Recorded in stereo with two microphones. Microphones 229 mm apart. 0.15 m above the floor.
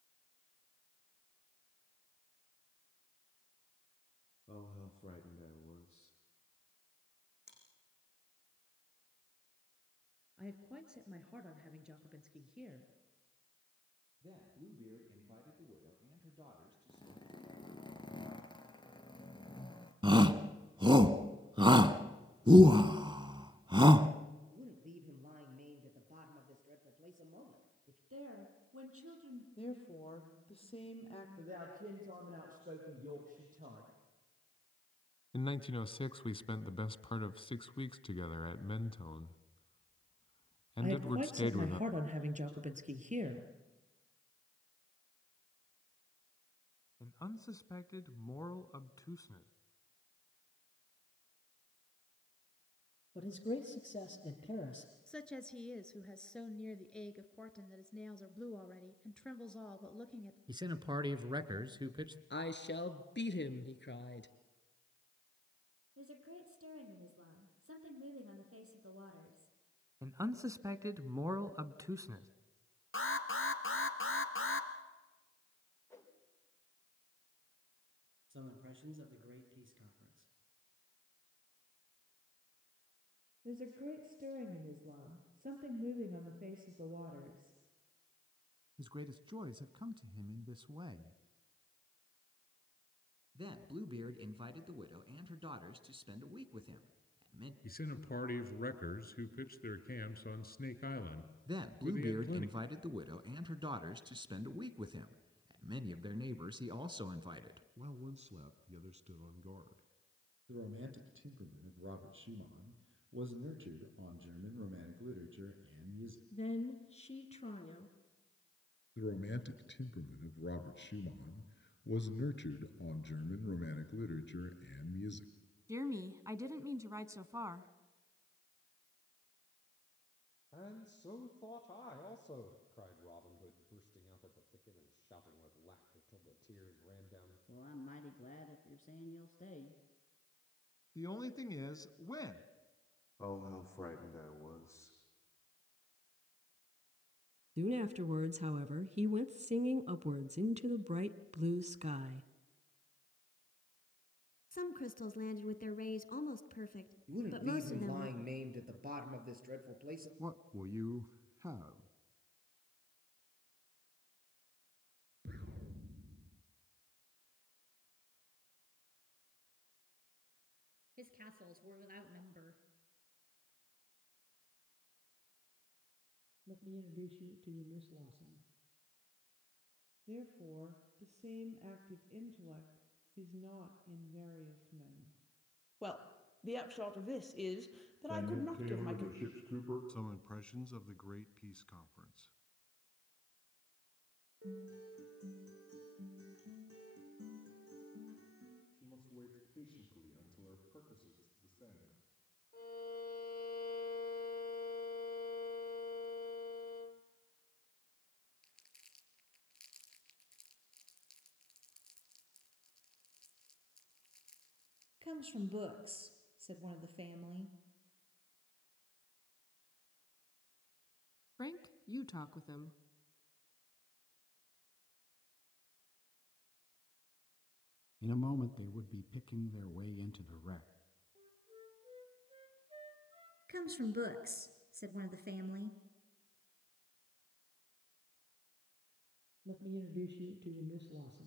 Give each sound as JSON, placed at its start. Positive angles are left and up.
{"t": 4.5, "sound": "a man speaking", "side_deg": 30, "distance_m": 2.5}
{"t": 7.5, "sound": "chewing", "side_deg": -45, "distance_m": 7.0}
{"t": 10.4, "sound": "a woman speaking", "side_deg": -5, "distance_m": 3.0}
{"t": 14.2, "sound": "a man speaking", "side_deg": -20, "distance_m": 5.0}
{"t": 16.9, "sound": "a zipper", "side_deg": 20, "distance_m": 2.0}
{"t": 20.0, "sound": "a shout", "side_deg": -20, "distance_m": 1.1}
{"t": 24.5, "sound": "a man speaking", "side_deg": -35, "distance_m": 3.5}
{"t": 28.1, "sound": "a woman speaking", "side_deg": -75, "distance_m": 5.5}
{"t": 29.6, "sound": "a woman speaking", "side_deg": 25, "distance_m": 5.0}
{"t": 31.4, "sound": "a man speaking", "side_deg": -35, "distance_m": 6.0}
{"t": 35.3, "sound": "a man speaking", "side_deg": 25, "distance_m": 1.1}
{"t": 40.8, "sound": "a woman speaking", "side_deg": -30, "distance_m": 3.0}
{"t": 47.0, "sound": "a man speaking", "side_deg": 15, "distance_m": 1.1}
{"t": 53.1, "sound": "a man speaking", "side_deg": 25, "distance_m": 3.0}
{"t": 55.1, "sound": "a woman speaking", "side_deg": 5, "distance_m": 2.0}
{"t": 60.5, "sound": "a man speaking", "side_deg": -20, "distance_m": 1.7}
{"t": 62.3, "sound": "a woman speaking", "side_deg": 50, "distance_m": 2.0}
{"t": 66.0, "sound": "a woman speaking", "side_deg": -75, "distance_m": 5.0}
{"t": 70.0, "sound": "a man speaking", "side_deg": -15, "distance_m": 1.3}
{"t": 72.9, "sound": "an alarm", "side_deg": 65, "distance_m": 2.0}
{"t": 75.9, "sound": "a whoosh", "side_deg": 10, "distance_m": 6.0}
{"t": 78.3, "sound": "a man speaking", "side_deg": -60, "distance_m": 4.5}
{"t": 83.5, "sound": "a woman speaking", "side_deg": -40, "distance_m": 3.5}
{"t": 88.8, "sound": "a man speaking", "side_deg": -20, "distance_m": 1.1}
{"t": 93.3, "sound": "a man speaking", "side_deg": -20, "distance_m": 2.0}
{"t": 97.6, "sound": "a man speaking", "side_deg": 40, "distance_m": 2.0}
{"t": 101.5, "sound": "a man speaking", "side_deg": -20, "distance_m": 1.5}
{"t": 107.8, "sound": "a man speaking", "side_deg": -30, "distance_m": 1.3}
{"t": 110.5, "sound": "a man speaking", "side_deg": -60, "distance_m": 4.0}
{"t": 116.3, "sound": "a woman speaking", "side_deg": 30, "distance_m": 3.0}
{"t": 119.0, "sound": "a man speaking", "side_deg": 55, "distance_m": 3.0}
{"t": 125.7, "sound": "a woman speaking", "side_deg": -15, "distance_m": 1.3}
{"t": 130.5, "sound": "a man speaking", "side_deg": 20, "distance_m": 3.5}
{"t": 137.5, "sound": "a man speaking", "side_deg": 35, "distance_m": 2.0}
{"t": 140.9, "sound": "a woman speaking", "side_deg": 15, "distance_m": 1.5}
{"t": 143.2, "sound": "a man speaking", "side_deg": 10, "distance_m": 7.5}
{"t": 147.6, "sound": "a woman speaking", "side_deg": -30, "distance_m": 1.2}
{"t": 154.5, "sound": "a woman speaking", "side_deg": 40, "distance_m": 1.5}
{"t": 157.1, "sound": "a man speaking", "side_deg": -40, "distance_m": 3.5}
{"t": 160.2, "sound": "a man speaking", "side_deg": -15, "distance_m": 1.1}
{"t": 165.2, "sound": "an explosion", "side_deg": -50, "distance_m": 1.8}
{"t": 171.0, "sound": "a woman speaking", "side_deg": -40, "distance_m": 2.5}
{"t": 176.5, "sound": "a man speaking", "side_deg": -25, "distance_m": 2.5}
{"t": 180.1, "sound": "a woman speaking", "side_deg": -30, "distance_m": 3.0}
{"t": 185.8, "sound": "a woman speaking", "side_deg": 0, "distance_m": 3.5}
{"t": 188.1, "sound": "a man speaking", "side_deg": -15, "distance_m": 4.5}
{"t": 189.9, "sound": "a man speaking", "side_deg": 5, "distance_m": 1.1}
{"t": 194.4, "sound": "a guitar", "side_deg": -75, "distance_m": 7.0}
{"t": 198.7, "sound": "a man speaking", "side_deg": 5, "distance_m": 8.0}
{"t": 202.5, "sound": "a violin", "side_deg": 40, "distance_m": 1.9}
{"t": 208.4, "sound": "crumpling", "side_deg": 5, "distance_m": 3.5}
{"t": 215.0, "sound": "a woman speaking", "side_deg": -25, "distance_m": 3.5}
{"t": 221.4, "sound": "a woman speaking", "side_deg": 20, "distance_m": 1.2}
{"t": 228.0, "sound": "a man speaking", "side_deg": 25, "distance_m": 1.1}
{"t": 231.2, "sound": "a flute", "side_deg": -25, "distance_m": 2.5}
{"t": 233.5, "sound": "a woman speaking", "side_deg": -45, "distance_m": 2.5}
{"t": 239.4, "sound": "a man speaking", "side_deg": -50, "distance_m": 3.5}